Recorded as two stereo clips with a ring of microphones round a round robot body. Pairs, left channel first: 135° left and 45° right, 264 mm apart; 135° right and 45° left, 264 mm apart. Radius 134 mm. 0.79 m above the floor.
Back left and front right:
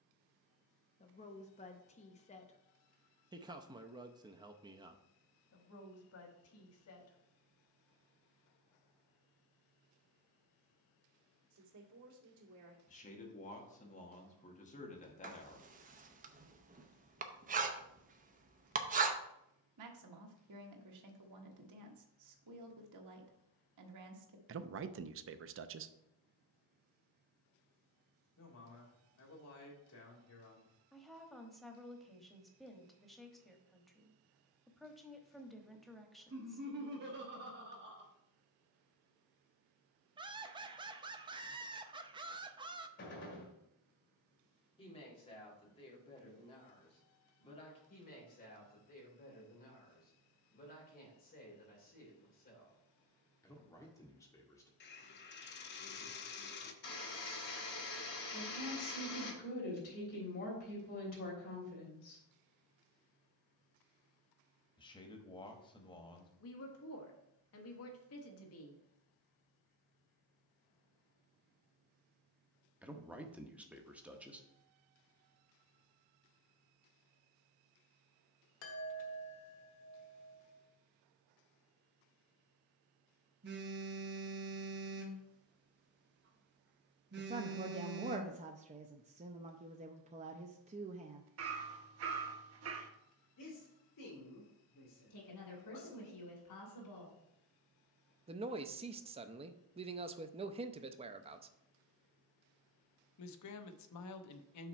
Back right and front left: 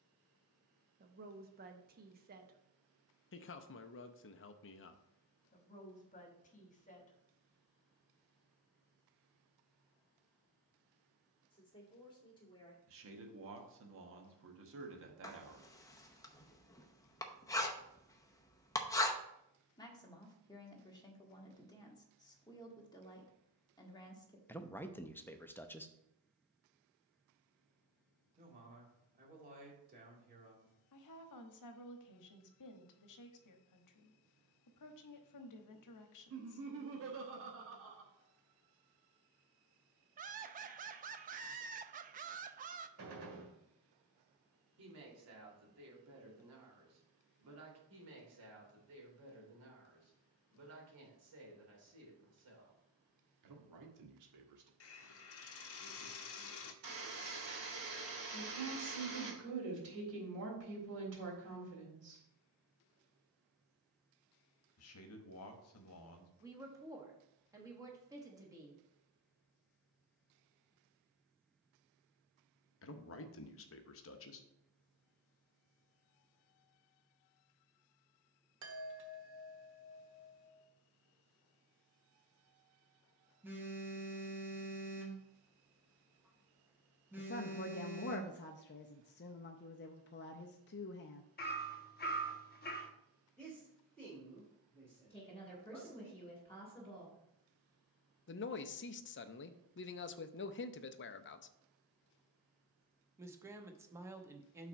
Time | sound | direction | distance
1.0 | a woman speaking | 80° left | 0.9 m
3.3 | a man speaking | 115° right | 0.5 m
5.5 | a woman speaking | 165° left | 1.4 m
11.5 | a woman speaking | 65° right | 2 m
12.9 | a man speaking | 75° left | 1.4 m
15.2 | writing | 65° right | 0.7 m
19.8 | a woman speaking | 60° right | 1.4 m
24.5 | a man speaking | 55° right | 0.5 m
28.4 | a man speaking | 105° left | 2 m
30.9 | a woman speaking | 135° right | 1.0 m
36.3 | laughter | 5° left | 1.1 m
40.2 | laughter | 15° left | 0.6 m
43.0 | a gunshot | 85° left | 1.6 m
44.8 | a woman speaking | 65° left | 2.5 m
47.9 | a woman speaking | 75° left | 3 m
53.4 | a man speaking | 55° left | 1.6 m
54.8 | a hiss | 175° right | 0.8 m
56.8 | a buzzer | 85° left | 3 m
58.3 | a woman speaking | 80° left | 3.5 m
64.8 | a man speaking | 155° right | 1.0 m
66.4 | a woman speaking | 120° left | 1.4 m
72.8 | a man speaking | 130° right | 0.8 m
78.6 | a chime | 90° left | 1.2 m
83.4 | a phone buzzing | 35° right | 1.2 m
87.2 | a woman speaking | 100° right | 0.5 m
91.4 | hammering | 80° right | 0.9 m
93.4 | a man speaking | 140° left | 1.9 m
95.1 | a woman speaking | 145° left | 2.5 m
98.3 | a man speaking | 105° right | 0.5 m
103.2 | a man speaking | 125° left | 0.8 m